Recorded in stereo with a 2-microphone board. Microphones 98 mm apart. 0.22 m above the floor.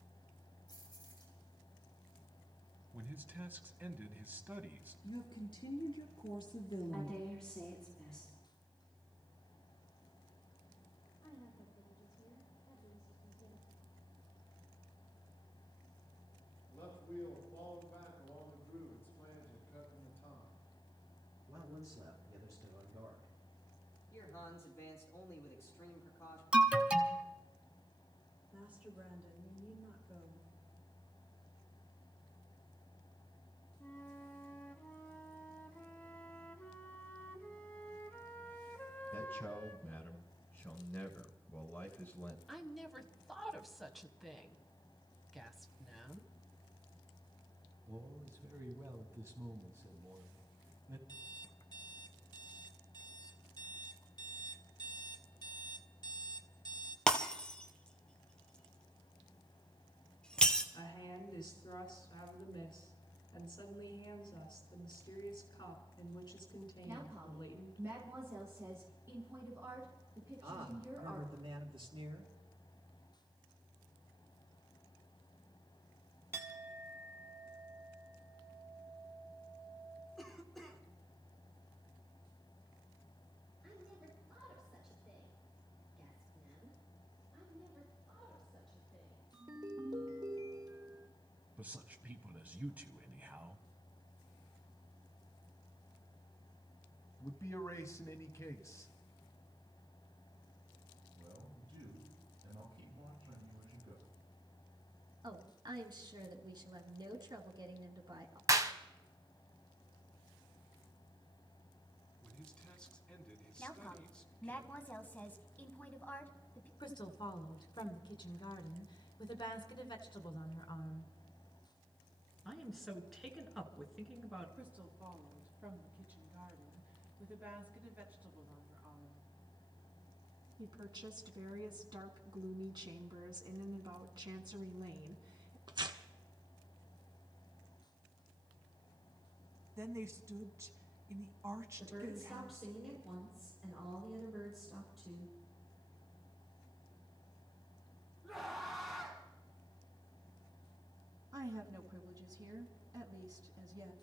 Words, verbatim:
When his tasks ended his studies, you have continued your course of villainy. I dare say it's best. I have no privileges here. At least you can do. Left wheel falling back along the groove. Its flange and cutting the time. Well, one slept, the other stood on guard. Your Hans advanced only with extreme precaution. Master Brandon, you need not go. That child, madam, shall never, while life is lent. I never thought of such a thing, gasped Nan. All is very well at this moment, said Moira. But a hand is thrust out of the mist, and suddenly hands us the mysterious cup in which is contained now, Polly, the latent... Mademoiselle says, in point of art, the pictures ah, in your art... Ah, the man of the sneer? For such people as you two, anyhow. Would be a race in any case. Well, do, and I'll keep watch on you as you go. Oh, I'm sure that we shall have no trouble getting them to buy all. When his tasks ended his now, studies... Now, Mademoiselle says, in point of art, the... Crystal followed from the kitchen garden with a basket of vegetables on her arm. I am so taken up with thinking about... Crystal followed from the kitchen garden with a basket of vegetables on her arm. He purchased various dark, gloomy chambers in and about Chancery Lane. Then they stood in the arched... The birds stopped singing at once, and all the other birds stopped too. I have no privileges here, at least as yet.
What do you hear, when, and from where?
0.7 s keys jangling: 45° left (ahead or behind), 8.5 m
2.9 s a man speaking: 20° right (ahead or behind), 1.2 m
5.0 s a woman speaking: 60° left (ahead or behind), 4 m
6.9 s a woman speaking: 10° left (ahead or behind), 3.5 m
11.2 s a woman speaking: 50° left (ahead or behind), 4.5 m
16.7 s a man speaking: 25° left (ahead or behind), 9 m
21.5 s a man speaking: 40° right (ahead or behind), 5 m
24.1 s a man speaking: 30° left (ahead or behind), 5 m
26.5 s an alarm: 10° right (ahead or behind), 1.2 m
28.5 s a woman speaking: 15° right (ahead or behind), 6.5 m
33.8 s a flute: 20° left (ahead or behind), 1.1 m
39.1 s a man speaking: 15° left (ahead or behind), 1.5 m
42.5 s a woman speaking: centre (ahead or behind), 1.1 m
47.9 s a man speaking: 35° right (ahead or behind), 1.7 m
51.1 s an alarm clock: 50° left (ahead or behind), 0.7 m
57.1 s breaking glass: 10° left (ahead or behind), 1.2 m
60.7 s a woman speaking: 55° left (ahead or behind), 5 m
66.9 s a woman speaking: 30° right (ahead or behind), 5 m
70.4 s a man speaking: 70° right (ahead or behind), 3.5 m
76.3 s a clink: 25° right (ahead or behind), 1.8 m
80.2 s a cough: centre (ahead or behind), 3 m
83.6 s a woman speaking: 5° right (ahead or behind), 4.5 m
87.3 s a woman speaking: centre (ahead or behind), 7.5 m
89.3 s a ringtone: 45° right (ahead or behind), 3.5 m
91.6 s a man speaking: 15° right (ahead or behind), 0.9 m
97.2 s a man speaking: 35° left (ahead or behind), 1.2 m
101.2 s a man speaking: 55° right (ahead or behind), 7.5 m
105.2 s a woman speaking: 55° right (ahead or behind), 3 m
108.5 s a clap: 40° right (ahead or behind), 1.0 m
112.2 s a man speaking: 10° left (ahead or behind), 2.5 m
113.6 s a woman speaking: 20° left (ahead or behind), 1.2 m
116.8 s a woman speaking: 55° left (ahead or behind), 1.8 m
122.5 s a woman speaking: centre (ahead or behind), 2.5 m
124.6 s a woman speaking: 20° right (ahead or behind), 3.5 m
130.6 s a woman speaking: 55° right (ahead or behind), 2.5 m
135.7 s tearing paper: 55° right (ahead or behind), 0.9 m
139.8 s a woman speaking: 30° right (ahead or behind), 1.4 m
141.8 s a woman speaking: 5° right (ahead or behind), 6.5 m
148.2 s a scream: centre (ahead or behind), 2 m
151.3 s a woman speaking: 45° right (ahead or behind), 2 m